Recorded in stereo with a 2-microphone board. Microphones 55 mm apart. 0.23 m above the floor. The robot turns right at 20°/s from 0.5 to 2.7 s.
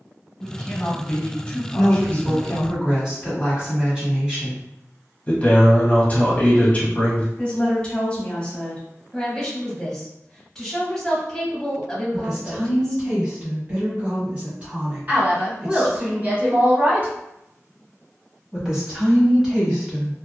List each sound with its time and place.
0.4 s a man speaking: 25° left, 1.1 m; by 2.7 s 70° left, 1.1 m
1.7 s a woman speaking: 10° right (ahead or behind), 1.4 m; by 4.6 s 15° right (ahead or behind), 1.4 m
5.3 s a man speaking: 30° left (ahead or behind), 1.1 m
7.4 s a woman speaking: 20° left (ahead or behind), 1.0 m
9.1 s a woman speaking: 10° left (ahead or behind), 1.1 m
12.1 s a woman speaking: 25° right (ahead or behind), 1.4 m
15.1 s a woman speaking: 40° right (ahead or behind), 1.6 m
18.5 s a woman speaking: 10° right (ahead or behind), 1.0 m